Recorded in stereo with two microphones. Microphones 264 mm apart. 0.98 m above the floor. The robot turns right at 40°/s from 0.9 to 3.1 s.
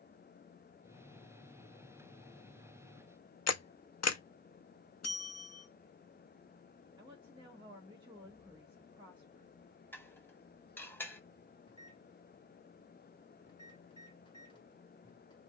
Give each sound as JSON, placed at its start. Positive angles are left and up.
{"t": 3.5, "sound": "a camera shutter", "side_deg": 75, "distance_m": 0.5}
{"t": 5.0, "sound": "a bell", "side_deg": 65, "distance_m": 0.6}
{"t": 7.0, "sound": "a woman speaking", "side_deg": -15, "distance_m": 1.5}
{"t": 9.9, "sound": "dishes clattering", "side_deg": 5, "distance_m": 0.7}
{"t": 11.7, "sound": "a microwave", "side_deg": 15, "distance_m": 1.6}